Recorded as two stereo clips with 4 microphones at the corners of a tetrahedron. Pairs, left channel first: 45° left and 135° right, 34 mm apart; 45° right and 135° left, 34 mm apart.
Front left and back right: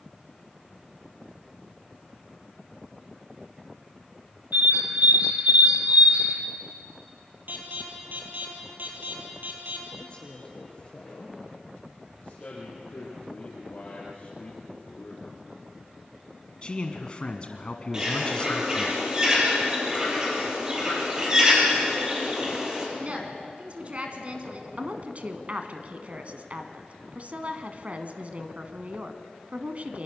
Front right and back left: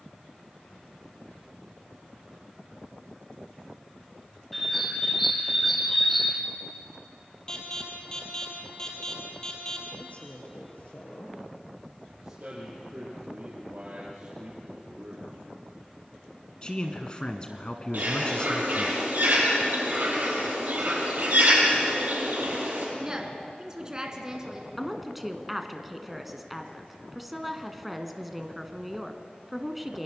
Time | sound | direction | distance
4.5 | a bird | 130° right | 1.6 m
7.5 | an alarm | 115° right | 4.5 m
10.0 | a woman speaking | 10° right | 4 m
12.2 | a man speaking | 105° left | 5.5 m
16.6 | a man speaking | straight ahead | 1.4 m
17.9 | a bird | 160° left | 6 m
23.0 | a woman speaking | 165° right | 2 m
24.8 | a woman speaking | 140° right | 1.7 m